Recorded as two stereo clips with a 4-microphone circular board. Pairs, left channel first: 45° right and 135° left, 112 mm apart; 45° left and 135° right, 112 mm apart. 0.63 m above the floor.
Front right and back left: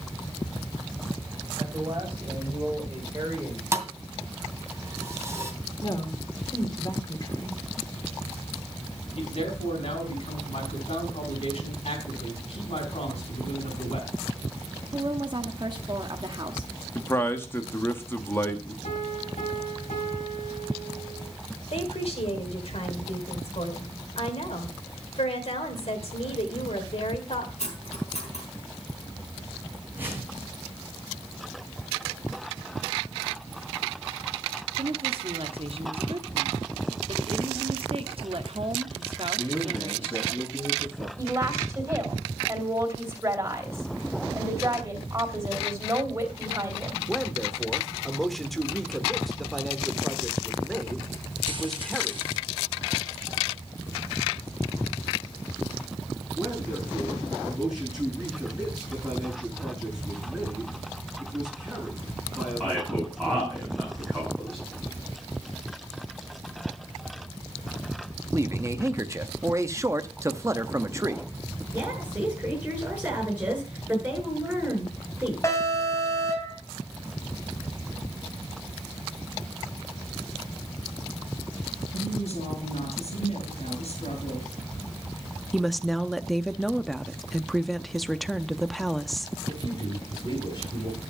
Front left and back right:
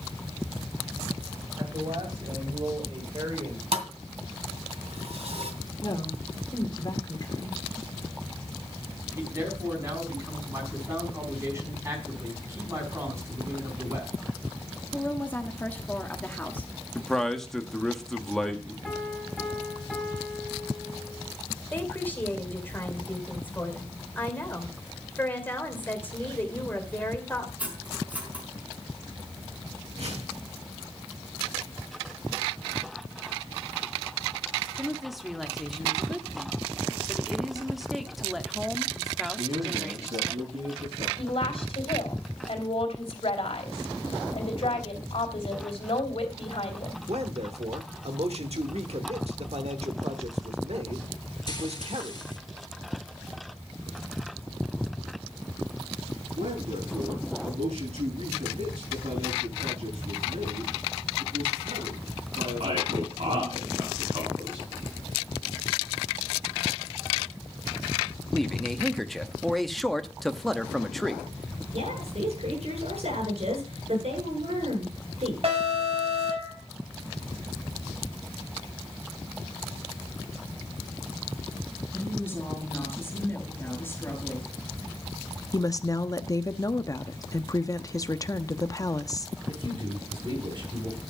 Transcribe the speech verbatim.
At the last, and will carry in. No, it's tobacco tree. It therefore now becomes my profound obligation actively to keep my promise to the women of the West. The room was on the first floor of the house. Surprised at the rift of light. They appreciated you trying to do things for them. I know. For Aunt Ellen said to me that you were very thoughtful. Simplicity, Lexi, is a good thing. But it is a mistake to let home and spouse and He laughed the hill and rolled his red eyes, and the dragon opposite was no whit behind him. When, therefore, a motion to recommit the financial process was made, it was carried. When, therefore, a motion to recommit the financial project was made, it was carried by a... I hope I am not the cause. Leaving a handkerchief or a short to flutter from a tree. Yes, these creatures are savages, but they will learn. Thief. He resolved not to submit without a struggle. He must now let David know about it and prevent his return to the palace. If you do as we wish, he will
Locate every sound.
1.6 s a man speaking: 165° right, 4 m; by 3.6 s 155° right, 2.5 m
3.7 s a thud: 160° right, 2.0 m
5.8 s a woman speaking: straight ahead, 2 m
9.2 s a man speaking: 70° right, 4.5 m
14.9 s a woman speaking: 115° left, 1.0 m
16.9 s a man speaking: 35° right, 1.2 m
18.8 s a piano: 45° right, 4.5 m
21.7 s a woman speaking: 25° right, 2.5 m
27.6 s cutlery clinking: 60° right, 4.5 m
29.9 s a whoosh: 155° right, 3.5 m
34.8 s a woman speaking: 135° left, 1.1 m
39.4 s a man speaking: 120° right, 8.5 m
41.2 s a woman speaking: 70° left, 3 m
47.1 s a man speaking: 135° right, 1.3 m
51.5 s frying: 95° left, 2 m
56.4 s a man speaking: 140° right, 8 m
62.6 s a man speaking: 130° right, 5 m
68.3 s a man speaking: 135° left, 0.7 m
71.7 s a woman speaking: 150° right, 7.5 m
75.4 s an alarm: 110° right, 5 m
81.9 s a woman speaking: 20° right, 5 m
85.5 s a woman speaking: 40° left, 0.6 m
89.5 s a man speaking: 95° right, 6 m